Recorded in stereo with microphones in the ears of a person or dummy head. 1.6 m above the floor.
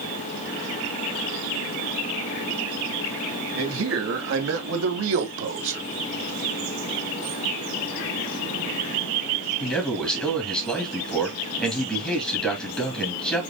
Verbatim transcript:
And here I met with a real poser. He never was ill in his life before, and he behaves to Doctor Duncan just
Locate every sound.
3.5 s a man speaking: 80° right, 2 m; by 5.8 s 65° right (ahead or behind), 1.7 m
9.6 s a man speaking: centre (ahead or behind), 2.5 m